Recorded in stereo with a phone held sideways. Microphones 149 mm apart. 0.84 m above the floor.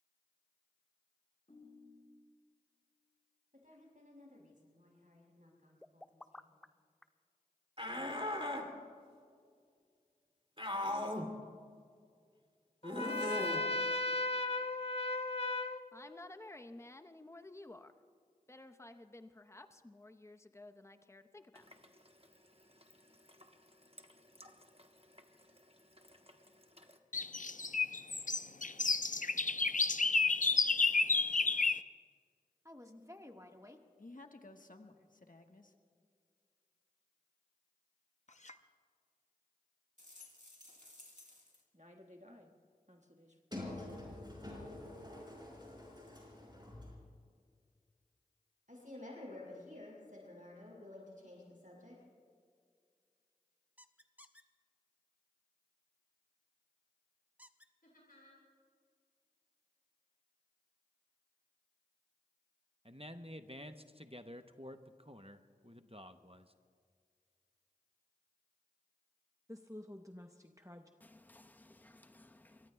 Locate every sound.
1.5 s a ringtone: 60° left (ahead or behind), 4.5 m
3.5 s a woman speaking: 60° right (ahead or behind), 6.5 m
5.8 s a pop: 5° left (ahead or behind), 0.5 m
7.8 s a shout: 40° right (ahead or behind), 3 m
12.8 s a trumpet: 40° left (ahead or behind), 0.8 m
15.9 s a woman speaking: 20° left (ahead or behind), 0.7 m
21.6 s a running tap: 40° right (ahead or behind), 1.1 m
27.1 s a bird: 60° left (ahead or behind), 0.5 m
32.6 s a woman speaking: 20° right (ahead or behind), 1.4 m
34.0 s a woman speaking: 65° left (ahead or behind), 1.2 m
38.3 s a clink: 50° left (ahead or behind), 0.7 m
40.0 s a rattle: 55° right (ahead or behind), 3 m
41.7 s a woman speaking: 50° right (ahead or behind), 1.4 m
43.5 s a sliding door: 30° right (ahead or behind), 5.5 m
48.7 s a woman speaking: 65° right (ahead or behind), 5.5 m
53.8 s a squeak: 10° right (ahead or behind), 0.8 m
57.8 s laughter: 75° left (ahead or behind), 4 m
62.9 s a man speaking: 40° right (ahead or behind), 0.7 m
69.5 s a woman speaking: 20° right (ahead or behind), 0.7 m
71.0 s whispering: 10° left (ahead or behind), 0.8 m